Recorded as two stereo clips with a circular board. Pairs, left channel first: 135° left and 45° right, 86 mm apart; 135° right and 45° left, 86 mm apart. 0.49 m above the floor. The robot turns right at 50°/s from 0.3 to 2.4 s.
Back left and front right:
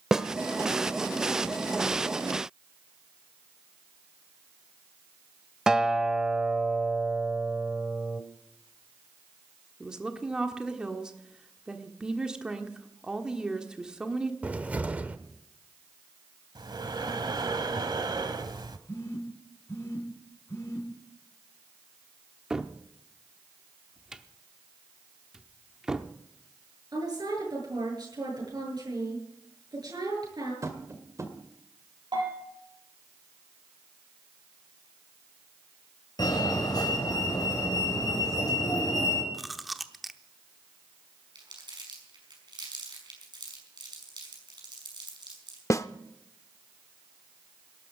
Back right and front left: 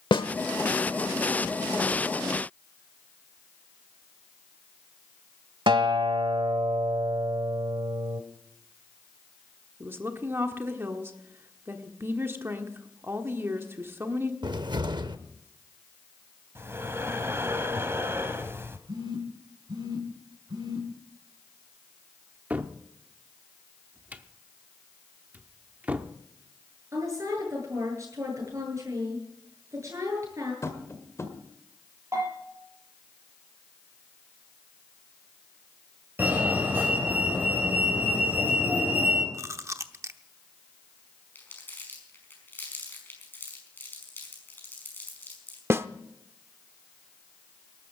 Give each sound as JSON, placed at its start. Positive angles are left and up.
{"t": 0.1, "sound": "a snare drum", "azimuth_deg": -130, "distance_m": 0.9}
{"t": 5.7, "sound": "a guitar", "azimuth_deg": 35, "distance_m": 0.9}
{"t": 9.8, "sound": "a woman speaking", "azimuth_deg": 25, "distance_m": 1.4}
{"t": 14.4, "sound": "a cupboard door", "azimuth_deg": 25, "distance_m": 0.7}
{"t": 16.6, "sound": "breathing", "azimuth_deg": -15, "distance_m": 1.1}
{"t": 18.9, "sound": "a phone buzzing", "azimuth_deg": 80, "distance_m": 4.0}
{"t": 22.5, "sound": "a cupboard door", "azimuth_deg": 20, "distance_m": 0.8}
{"t": 26.9, "sound": "a woman speaking", "azimuth_deg": -10, "distance_m": 8.5}
{"t": 30.6, "sound": "tapping", "azimuth_deg": -90, "distance_m": 1.8}
{"t": 32.1, "sound": "a bell", "azimuth_deg": -15, "distance_m": 6.5}
{"t": 36.2, "sound": "a fire alarm", "azimuth_deg": 110, "distance_m": 4.0}
{"t": 39.3, "sound": "chewing", "azimuth_deg": 45, "distance_m": 0.7}
{"t": 41.4, "sound": "crumpling", "azimuth_deg": -70, "distance_m": 5.5}
{"t": 45.7, "sound": "a snare drum", "azimuth_deg": 95, "distance_m": 0.6}